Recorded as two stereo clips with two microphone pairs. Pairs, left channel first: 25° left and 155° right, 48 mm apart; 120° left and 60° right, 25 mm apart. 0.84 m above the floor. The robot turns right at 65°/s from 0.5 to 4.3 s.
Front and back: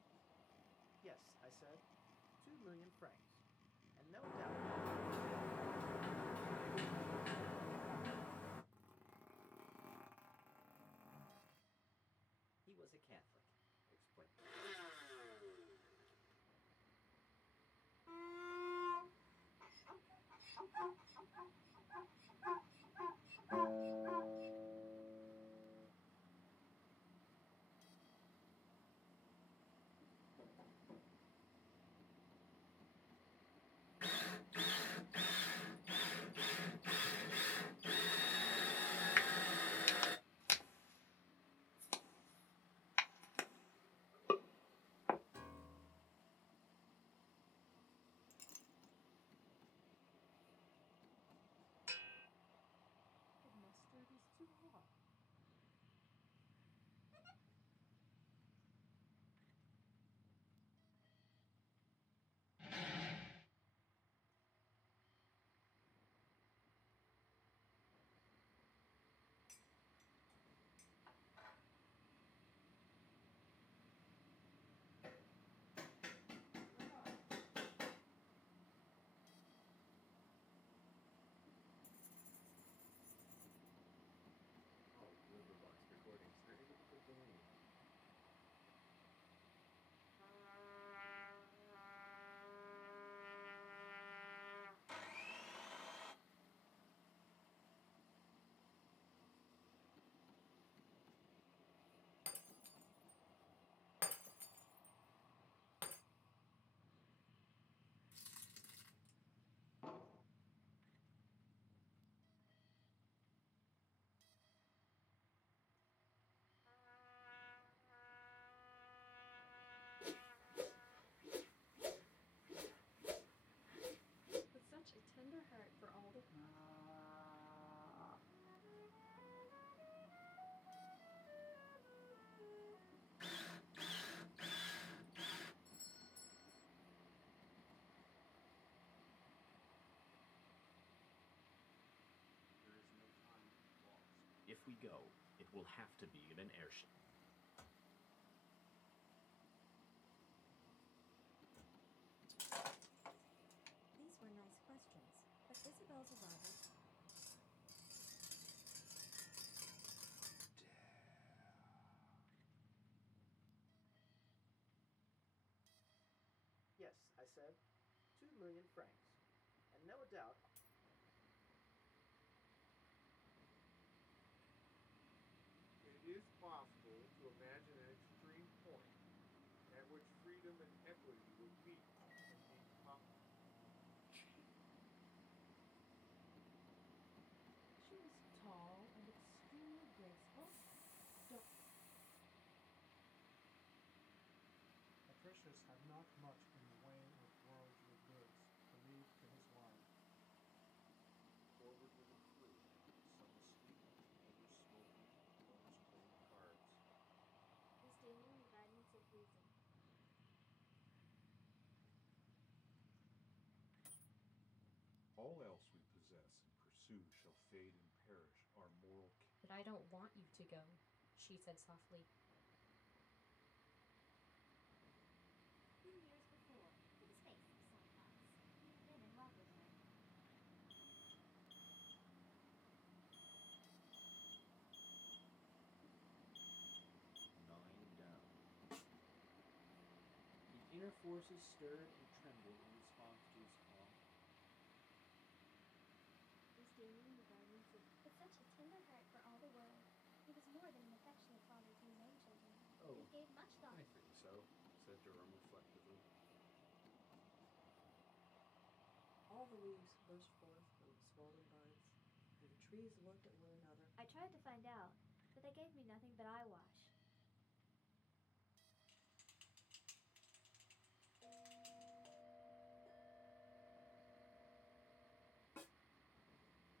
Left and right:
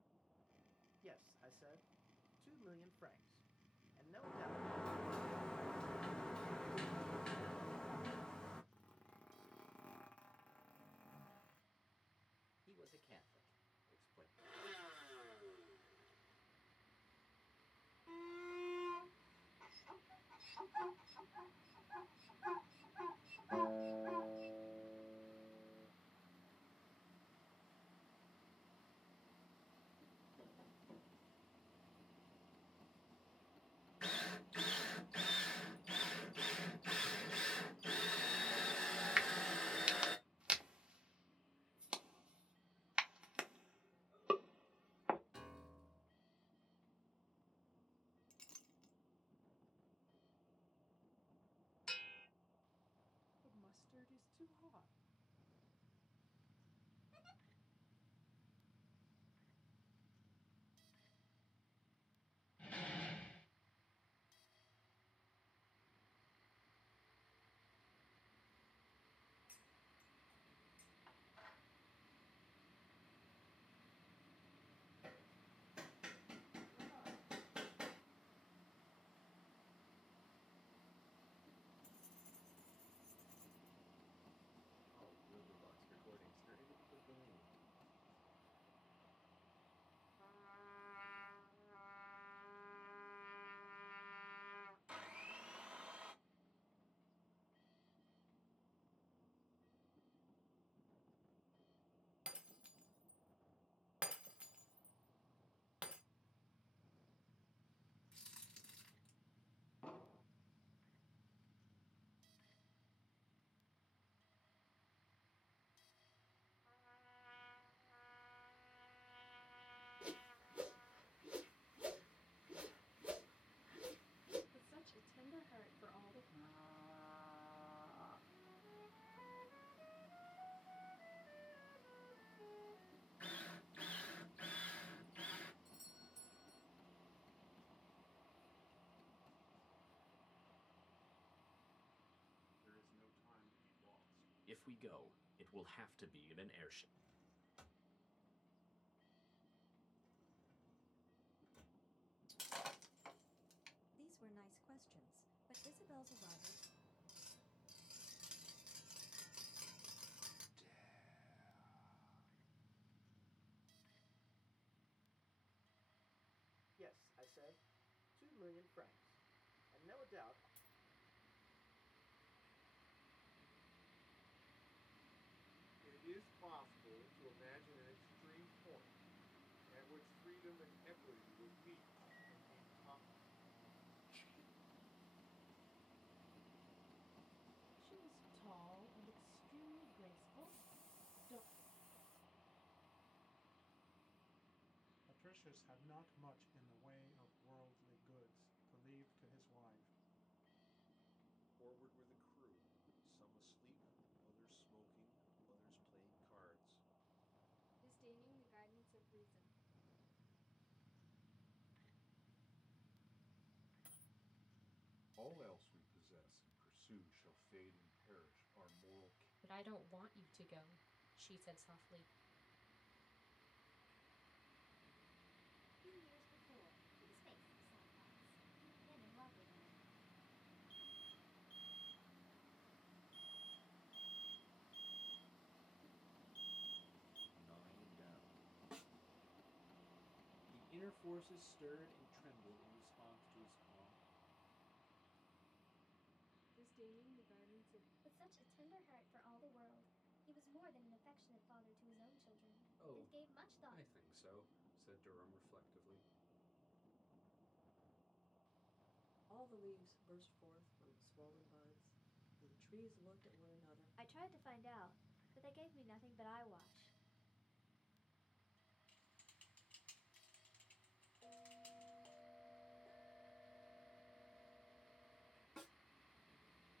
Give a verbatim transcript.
Yes, I said, two million francs. And no doubt. He was a Catholic, explained. Is too hot. Tender heart for all the ah. There is no time lost. If we go, it will have to be in an airship. Were nice questions, but Isabel's arrival. Yes, I said, two million francs, and no doubt. It is possible to imagine an extreme point at which freedom and equity would meet and be possible. She was tall and extremely graceful. Don't... Patricius had not much in the way of worldly goods to leave to his wife. Forward with a crew, some asleep, others smoking, others playing cards. Disdaining the guidance of reason. All else we possess and pursue shall fade and perish, our moral... But I don't want you to go, she said softly. A few years before, he was faced with Cyclops. He'd been in love with her. Nine down. The inner forces stirred and trembled in response to his call. Disdaining the guidance of... With such a tender heart for all the world, he was more than an affectionate father to his own children. Oh, he gave much thought. I think so, said Durham reflectively. All the leaves burst forth from swollen buds, and the trees looked at one another. I tried to find out, but they gave me nothing but eyewash.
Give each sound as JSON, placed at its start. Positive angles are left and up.
{"t": 1.0, "sound": "a man speaking", "azimuth_deg": -80, "distance_m": 0.7}
{"t": 4.2, "sound": "a sliding door", "azimuth_deg": 65, "distance_m": 0.6}
{"t": 8.7, "sound": "a zipper", "azimuth_deg": 145, "distance_m": 0.6}
{"t": 12.7, "sound": "a man speaking", "azimuth_deg": 45, "distance_m": 1.1}
{"t": 14.4, "sound": "a blender", "azimuth_deg": -50, "distance_m": 0.9}
{"t": 18.1, "sound": "a shout", "azimuth_deg": -120, "distance_m": 0.8}
{"t": 23.5, "sound": "a guitar", "azimuth_deg": -175, "distance_m": 0.7}
{"t": 30.4, "sound": "tapping", "azimuth_deg": 55, "distance_m": 0.7}
{"t": 34.0, "sound": "a drill", "azimuth_deg": 65, "distance_m": 0.7}
{"t": 39.2, "sound": "a crack", "azimuth_deg": -15, "distance_m": 0.6}
{"t": 45.3, "sound": "a piano", "azimuth_deg": -130, "distance_m": 0.9}
{"t": 48.3, "sound": "a clink", "azimuth_deg": 60, "distance_m": 0.5}
{"t": 51.9, "sound": "a bell", "azimuth_deg": 180, "distance_m": 0.6}
{"t": 53.4, "sound": "a woman speaking", "azimuth_deg": -140, "distance_m": 0.6}
{"t": 57.1, "sound": "a giggle", "azimuth_deg": -130, "distance_m": 0.9}
{"t": 62.6, "sound": "a door slam", "azimuth_deg": 125, "distance_m": 1.1}
{"t": 69.5, "sound": "cutlery clinking", "azimuth_deg": -70, "distance_m": 0.8}
{"t": 71.1, "sound": "dishes clattering", "azimuth_deg": 60, "distance_m": 1.6}
{"t": 75.0, "sound": "hammering", "azimuth_deg": -25, "distance_m": 0.6}
{"t": 81.8, "sound": "keys jangling", "azimuth_deg": 60, "distance_m": 1.5}
{"t": 84.9, "sound": "a man speaking", "azimuth_deg": 65, "distance_m": 1.2}
{"t": 90.2, "sound": "a trumpet", "azimuth_deg": 90, "distance_m": 0.6}
{"t": 94.9, "sound": "a blender", "azimuth_deg": -50, "distance_m": 0.6}
{"t": 102.3, "sound": "breaking glass", "azimuth_deg": -110, "distance_m": 0.6}
{"t": 108.1, "sound": "a crack", "azimuth_deg": 70, "distance_m": 1.7}
{"t": 109.8, "sound": "an explosion", "azimuth_deg": 85, "distance_m": 0.6}
{"t": 116.7, "sound": "a trumpet", "azimuth_deg": 55, "distance_m": 1.1}
{"t": 120.0, "sound": "a whoosh", "azimuth_deg": -95, "distance_m": 0.6}
{"t": 124.5, "sound": "a woman speaking", "azimuth_deg": 90, "distance_m": 1.2}
{"t": 126.3, "sound": "frying", "azimuth_deg": 55, "distance_m": 1.6}
{"t": 128.3, "sound": "a flute", "azimuth_deg": -150, "distance_m": 1.0}
{"t": 133.2, "sound": "a drill", "azimuth_deg": 105, "distance_m": 0.6}
{"t": 135.7, "sound": "a doorbell", "azimuth_deg": 15, "distance_m": 1.5}
{"t": 142.6, "sound": "a man speaking", "azimuth_deg": 105, "distance_m": 1.3}
{"t": 144.5, "sound": "a man speaking", "azimuth_deg": 35, "distance_m": 0.5}
{"t": 146.9, "sound": "a drawer", "azimuth_deg": -5, "distance_m": 0.7}
{"t": 152.3, "sound": "breaking glass", "azimuth_deg": 20, "distance_m": 1.1}
{"t": 154.0, "sound": "a woman speaking", "azimuth_deg": 45, "distance_m": 0.6}
{"t": 155.5, "sound": "a clink", "azimuth_deg": -115, "distance_m": 0.7}
{"t": 160.6, "sound": "whispering", "azimuth_deg": -5, "distance_m": 0.8}
{"t": 166.8, "sound": "a man speaking", "azimuth_deg": -40, "distance_m": 0.8}
{"t": 170.6, "sound": "a dropped coin", "azimuth_deg": 100, "distance_m": 1.6}
{"t": 175.8, "sound": "a man speaking", "azimuth_deg": -140, "distance_m": 0.9}
{"t": 182.0, "sound": "a microwave", "azimuth_deg": 80, "distance_m": 0.8}
{"t": 184.1, "sound": "whispering", "azimuth_deg": 155, "distance_m": 0.7}
{"t": 187.8, "sound": "a woman speaking", "azimuth_deg": 25, "distance_m": 0.6}
{"t": 190.4, "sound": "a hiss", "azimuth_deg": 60, "distance_m": 1.5}
{"t": 195.1, "sound": "a man speaking", "azimuth_deg": 170, "distance_m": 0.8}
{"t": 201.6, "sound": "a man speaking", "azimuth_deg": -165, "distance_m": 0.7}
{"t": 207.8, "sound": "a woman speaking", "azimuth_deg": 65, "distance_m": 1.3}
{"t": 213.8, "sound": "a dropped coin", "azimuth_deg": -75, "distance_m": 0.7}
{"t": 215.2, "sound": "a man speaking", "azimuth_deg": 0, "distance_m": 0.7}
{"t": 219.4, "sound": "a woman speaking", "azimuth_deg": 20, "distance_m": 0.9}
{"t": 225.8, "sound": "a woman speaking", "azimuth_deg": -130, "distance_m": 1.1}
{"t": 230.7, "sound": "an alarm", "azimuth_deg": 125, "distance_m": 1.3}
{"t": 237.3, "sound": "a man speaking", "azimuth_deg": 90, "distance_m": 0.5}
{"t": 238.7, "sound": "a snare drum", "azimuth_deg": -80, "distance_m": 0.8}
{"t": 240.5, "sound": "a man speaking", "azimuth_deg": -155, "distance_m": 0.8}
{"t": 246.6, "sound": "a woman speaking", "azimuth_deg": 25, "distance_m": 0.5}
{"t": 248.0, "sound": "a woman speaking", "azimuth_deg": -105, "distance_m": 1.0}
{"t": 252.8, "sound": "a man speaking", "azimuth_deg": 20, "distance_m": 1.1}
{"t": 259.3, "sound": "a woman speaking", "azimuth_deg": 75, "distance_m": 1.3}
{"t": 264.0, "sound": "a woman speaking", "azimuth_deg": 160, "distance_m": 0.8}
{"t": 268.9, "sound": "typing on a keyboard", "azimuth_deg": 140, "distance_m": 1.0}
{"t": 271.2, "sound": "a bell", "azimuth_deg": -20, "distance_m": 1.0}
{"t": 275.6, "sound": "a snare drum", "azimuth_deg": 45, "distance_m": 1.5}